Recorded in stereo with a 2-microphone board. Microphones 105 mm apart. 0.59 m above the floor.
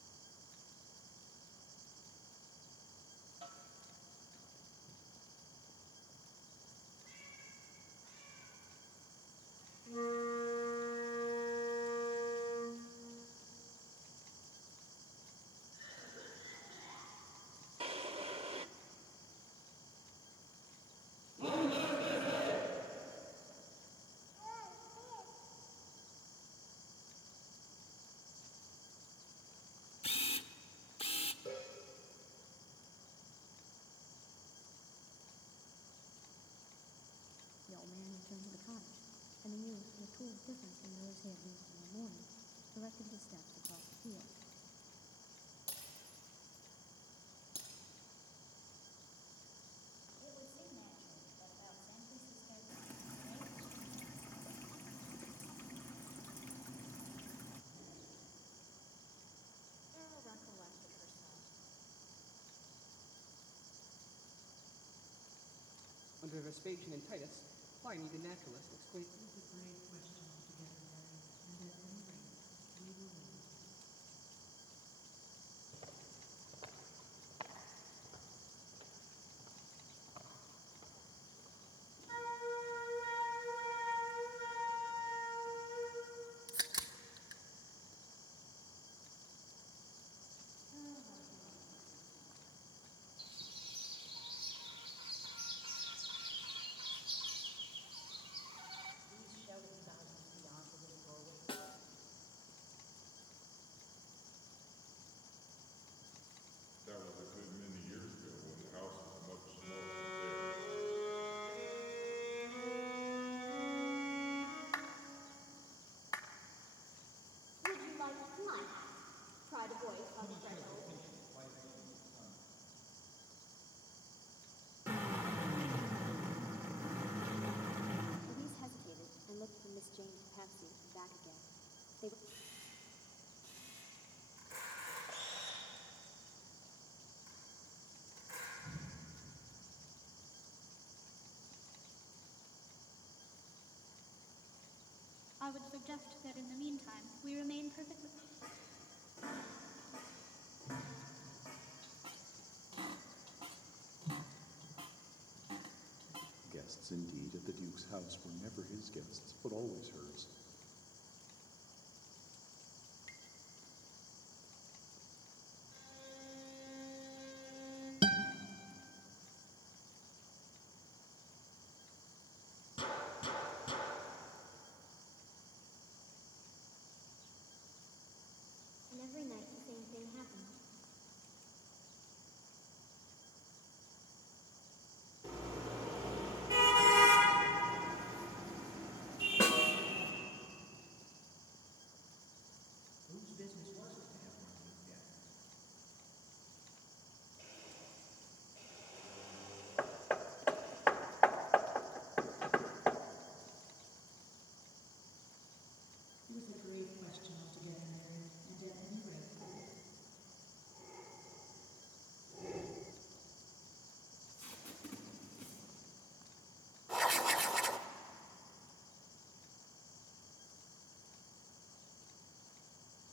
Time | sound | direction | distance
3.4 | a snare drum | 70° right (ahead or behind) | 2.5 m
7.0 | a cat meowing | 5° right (ahead or behind) | 7 m
9.9 | a flute | 55° left (ahead or behind) | 0.9 m
15.7 | a cough | 45° right (ahead or behind) | 9.5 m
17.8 | a drawer | 65° right (ahead or behind) | 0.6 m
21.4 | a shout | 60° right (ahead or behind) | 6 m
24.3 | a child speaking | 5° right (ahead or behind) | 2.0 m
30.0 | a camera shutter | 70° left (ahead or behind) | 0.6 m
31.4 | a cowbell | 45° left (ahead or behind) | 7 m
37.7 | a woman speaking | 25° left (ahead or behind) | 0.7 m
43.6 | breaking glass | 40° right (ahead or behind) | 5.5 m
50.2 | a woman speaking | 45° left (ahead or behind) | 3.5 m
52.7 | dripping | 20° left (ahead or behind) | 0.8 m
57.7 | breathing | 40° right (ahead or behind) | 2 m
59.9 | a woman speaking | 20° left (ahead or behind) | 2.5 m
66.2 | a man speaking | 25° right (ahead or behind) | 0.7 m
69.2 | a woman speaking | 15° right (ahead or behind) | 7 m
75.7 | footsteps | 70° right (ahead or behind) | 2.5 m
82.1 | a flute | 30° left (ahead or behind) | 6 m
86.5 | a crack | 40° right (ahead or behind) | 0.9 m
90.7 | a woman speaking | 15° left (ahead or behind) | 4 m
93.2 | a bird | 60° right (ahead or behind) | 1.5 m
99.0 | a man speaking | 45° right (ahead or behind) | 3 m
101.5 | a snare drum | 55° left (ahead or behind) | 0.5 m
106.9 | a man speaking | centre (ahead or behind) | 7.5 m
109.6 | a violin | centre (ahead or behind) | 6 m
114.7 | a clap | 30° left (ahead or behind) | 1.3 m
117.6 | a woman speaking | 50° right (ahead or behind) | 1.6 m
120.2 | a man speaking | 15° right (ahead or behind) | 4 m
124.9 | a drill | 25° right (ahead or behind) | 2 m
128.3 | a woman speaking | 40° left (ahead or behind) | 0.9 m
132.2 | a camera shutter | 20° left (ahead or behind) | 6.5 m
134.4 | a camera shutter | 30° right (ahead or behind) | 9.5 m
138.6 | a thud | 55° right (ahead or behind) | 8.5 m
145.4 | a woman speaking | 10° right (ahead or behind) | 1.4 m
148.2 | a squeak | 20° left (ahead or behind) | 5 m
151.8 | a squeak | 60° right (ahead or behind) | 0.9 m
156.4 | a man speaking | 35° right (ahead or behind) | 1.0 m
163.1 | tapping | 40° left (ahead or behind) | 1.0 m
165.7 | a violin | 60° right (ahead or behind) | 2.5 m
168.0 | a guitar | 60° right (ahead or behind) | 1.1 m
172.8 | a gunshot | 50° left (ahead or behind) | 3.5 m
178.9 | a woman speaking | 15° right (ahead or behind) | 1.7 m
185.2 | a car horn | 35° right (ahead or behind) | 6 m
189.4 | a snare drum | 30° left (ahead or behind) | 1.8 m
193.1 | a man speaking | centre (ahead or behind) | 8.5 m
197.4 | a blender | 30° left (ahead or behind) | 7 m
199.8 | hammering | 15° left (ahead or behind) | 0.6 m
206.3 | a woman speaking | 45° left (ahead or behind) | 6 m
209.4 | breathing | 10° right (ahead or behind) | 0.9 m
214.1 | tape being pulled | 15° left (ahead or behind) | 5 m
216.9 | writing | centre (ahead or behind) | 1.2 m